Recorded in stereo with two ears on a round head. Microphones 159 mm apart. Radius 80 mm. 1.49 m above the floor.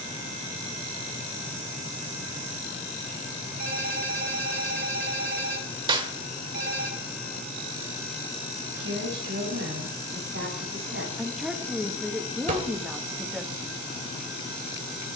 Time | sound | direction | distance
3.6 | a ringtone | 60° right (ahead or behind) | 4 m
5.9 | a snare drum | 30° right (ahead or behind) | 1.4 m
8.7 | a woman speaking | 75° right (ahead or behind) | 8.5 m
11.2 | a woman speaking | 5° right (ahead or behind) | 1.9 m
12.5 | a thud | 45° right (ahead or behind) | 1.7 m